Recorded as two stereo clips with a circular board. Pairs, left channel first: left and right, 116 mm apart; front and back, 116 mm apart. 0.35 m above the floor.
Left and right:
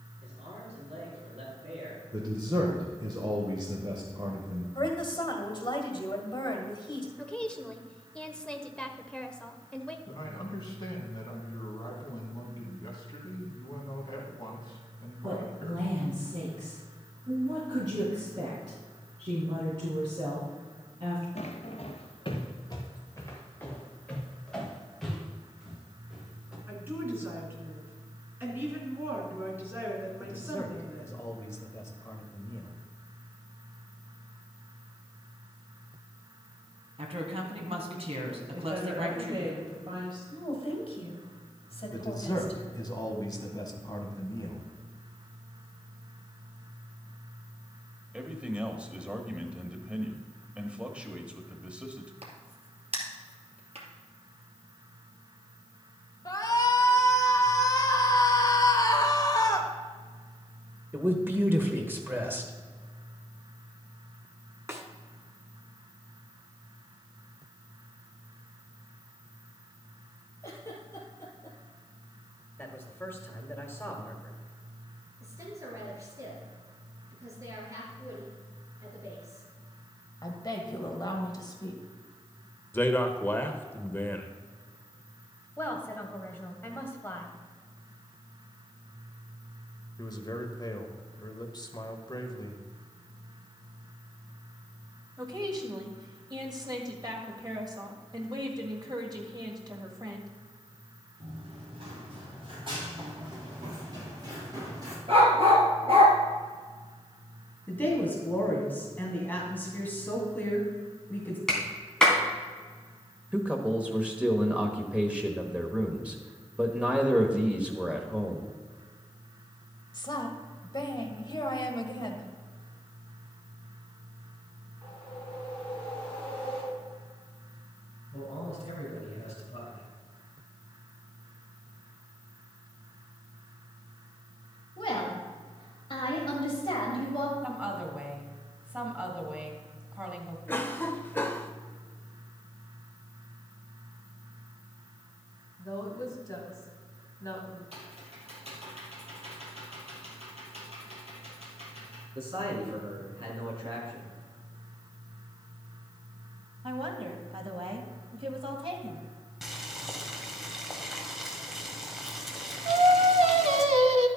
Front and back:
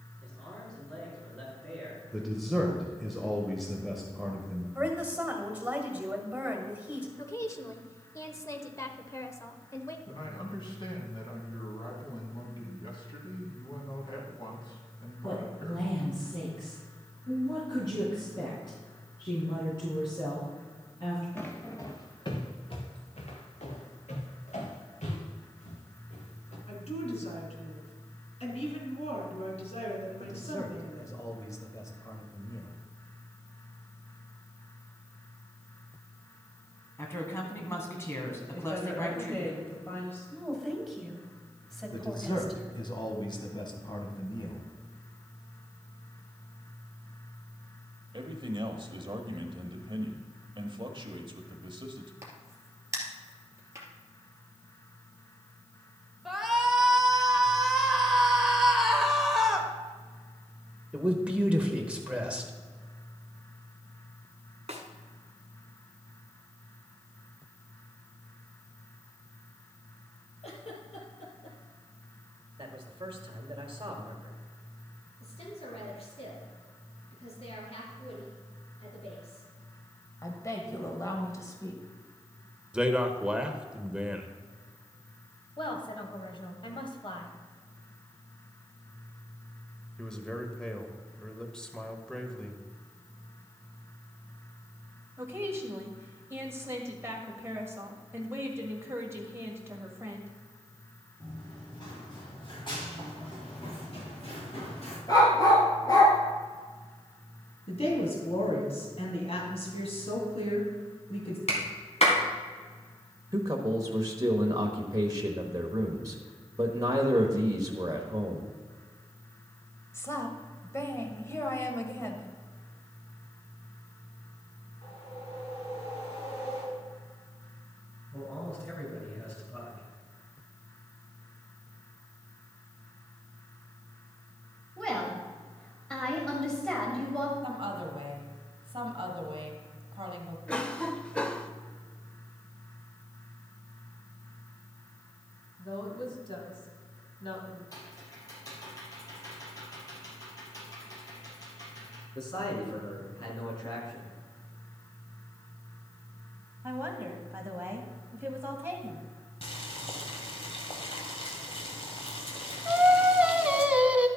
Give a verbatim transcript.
His arms and legs were left bare. The dessert is always the best part of him. Or in the sun which lighted you and burned with heat. Occasionally, Anne slanted back the parasol and winked. I understand that on your arrival in London yesterday, you went out at once and... But, land's sakes, what could you expect? She muttered to herself after... I do desire to live, and even more do I desire that my son will live. Is always the best part of the meal. After a company of musketeers, a closely ripe tree. Oh, thank you, said the dessert is always the best part of the meal. Everything else is argument and opinion, and fluctuates with the vicissitude. It was beautifully expressed. That was the first time that I saw Margaret. The stems are rather stiff, because they are half woody at the base. I beg you'll allow me to speak. Zadok laughed and vanished. Well, said Uncle Reginald, I must fly. She was very pale. Her lips smiled bravely. Occasionally, Anne slanted back her parasol and waved an encouraging hand to her friend. The day was glorious, and the atmosphere so clear we could... Two couples were still in occupation of their rooms, but neither of these were at home. Slap, bang, here I am again. Well, almost everybody has to buy. Well, I understand you want some other way. Some other way, Carlingham. Though it was dusk, not... Society for her had no attraction. I wonder, by the way, if it was all taken.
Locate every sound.
0.2 s a man speaking: 75° right, 4.5 m
2.1 s a man speaking: 90° right, 1.4 m
4.8 s a woman speaking: 110° left, 1.8 m
7.2 s a woman speaking: 20° left, 0.9 m
10.1 s a man speaking: 40° left, 3 m
15.2 s a woman speaking: 45° right, 3.5 m
21.4 s footsteps: 75° left, 1.8 m; by 26.6 s 5° right, 4.5 m
26.7 s a woman speaking: 20° right, 3 m
30.2 s a man speaking: 40° left, 1.7 m
37.0 s a woman speaking: 65° right, 2 m
38.5 s a woman speaking: 65° right, 1.8 m
40.3 s a woman speaking: 90° left, 2 m
41.9 s a man speaking: 40° left, 1.7 m
48.1 s a man speaking: 165° right, 1.2 m
52.2 s a crack: 115° right, 2.5 m
56.2 s a shout: 95° left, 1.2 m
60.9 s a man speaking: 120° right, 1.1 m
64.7 s a snare drum: 155° right, 1.3 m
70.4 s a giggle: 25° left, 2.5 m
72.6 s a man speaking: 160° left, 1.3 m
75.2 s a woman speaking: 30° right, 4.5 m
80.2 s a woman speaking: 50° left, 1.7 m
82.7 s a man speaking: 115° left, 0.9 m
85.6 s a woman speaking: 25° left, 1.7 m
90.0 s a man speaking: 80° left, 1.2 m
95.2 s a woman speaking: 120° right, 1.8 m
101.2 s running footsteps: 60° right, 4.5 m; by 105.0 s 30° right, 7.5 m
105.1 s a dog barking: 55° right, 2.5 m
107.7 s a woman speaking: 20° left, 2.5 m
111.5 s a clap: 5° left, 3 m
113.3 s a man speaking: 160° right, 1.1 m
119.9 s a woman speaking: 55° left, 1.3 m
124.8 s a whoosh: 15° left, 3 m
128.1 s a man speaking: 75° left, 3.5 m
134.8 s a woman speaking: 80° left, 1.9 m
137.4 s a woman speaking: 165° right, 1.9 m
140.5 s a cough: 60° left, 0.8 m
145.6 s a woman speaking: 35° left, 2.5 m
147.7 s typing on a keyboard: 60° right, 3.5 m
152.2 s a man speaking: 50° right, 4 m
156.6 s a woman speaking: 115° right, 1.9 m
159.4 s boiling: 5° right, 1.6 m
162.7 s singing: 100° right, 0.7 m